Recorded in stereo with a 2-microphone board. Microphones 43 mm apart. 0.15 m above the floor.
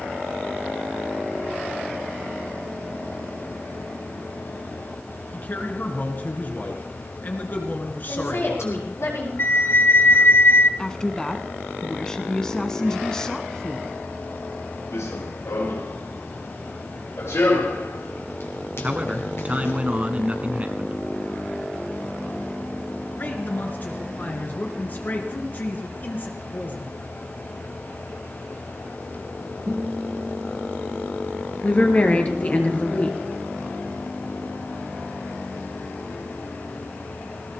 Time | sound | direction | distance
5.3 | a man speaking | 45° left (ahead or behind) | 2 m
8.1 | a woman speaking | 75° left (ahead or behind) | 7.5 m
9.4 | a flute | 55° left (ahead or behind) | 0.9 m
10.8 | a woman speaking | 15° left (ahead or behind) | 1.1 m
14.9 | running footsteps | 85° left | 3 m
18.8 | a man speaking | 30° right (ahead or behind) | 1.4 m
23.2 | a man speaking | 45° left (ahead or behind) | 2.5 m
29.7 | a guitar | 40° right (ahead or behind) | 4.5 m
31.6 | a woman speaking | 35° left (ahead or behind) | 2.5 m